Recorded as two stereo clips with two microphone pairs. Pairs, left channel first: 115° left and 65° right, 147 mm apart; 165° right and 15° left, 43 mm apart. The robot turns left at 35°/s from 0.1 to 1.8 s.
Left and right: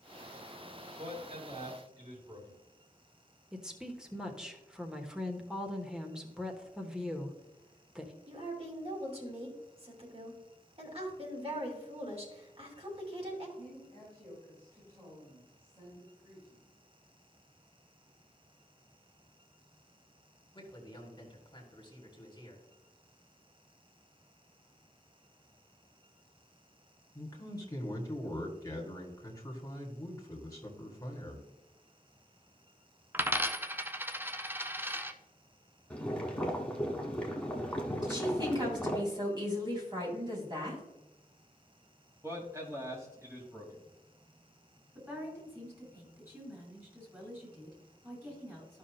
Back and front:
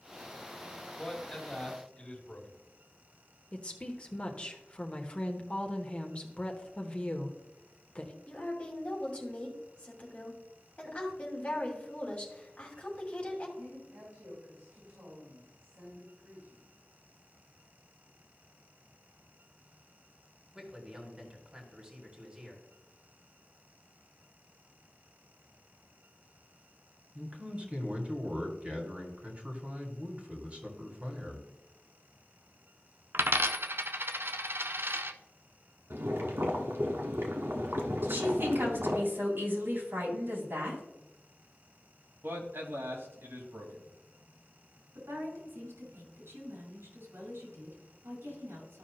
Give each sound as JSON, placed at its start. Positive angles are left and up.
{"t": 1.0, "sound": "a man speaking", "azimuth_deg": -75, "distance_m": 2.5}
{"t": 3.5, "sound": "a woman speaking", "azimuth_deg": -145, "distance_m": 1.1}
{"t": 8.3, "sound": "a woman speaking", "azimuth_deg": -105, "distance_m": 2.5}
{"t": 13.6, "sound": "a woman speaking", "azimuth_deg": -15, "distance_m": 4.0}
{"t": 20.6, "sound": "a man speaking", "azimuth_deg": 80, "distance_m": 1.7}
{"t": 27.1, "sound": "a man speaking", "azimuth_deg": 60, "distance_m": 1.8}
{"t": 33.1, "sound": "a dropped coin", "azimuth_deg": 10, "distance_m": 0.5}
{"t": 35.9, "sound": "boiling", "azimuth_deg": 30, "distance_m": 1.4}
{"t": 38.0, "sound": "a woman speaking", "azimuth_deg": -10, "distance_m": 3.0}
{"t": 42.2, "sound": "a man speaking", "azimuth_deg": 5, "distance_m": 2.0}
{"t": 45.0, "sound": "a woman speaking", "azimuth_deg": 10, "distance_m": 4.0}